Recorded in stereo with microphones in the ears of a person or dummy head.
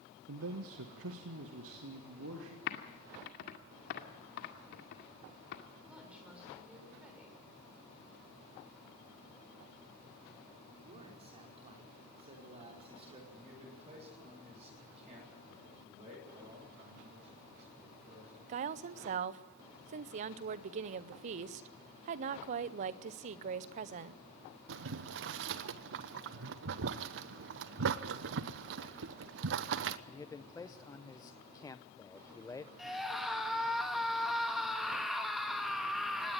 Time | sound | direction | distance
0.3 | a man speaking | 75° right (ahead or behind) | 1.2 m
2.7 | typing on a keyboard | 60° left (ahead or behind) | 1.9 m
5.9 | a woman speaking | 5° right (ahead or behind) | 6.5 m
10.7 | a man speaking | 30° right (ahead or behind) | 4.5 m
13.3 | a man speaking | 35° right (ahead or behind) | 10 m
18.5 | a woman speaking | 35° right (ahead or behind) | 0.6 m
24.7 | boiling | 70° right (ahead or behind) | 0.8 m
30.1 | a man speaking | 15° left (ahead or behind) | 0.7 m
32.8 | a scream | centre (ahead or behind) | 3 m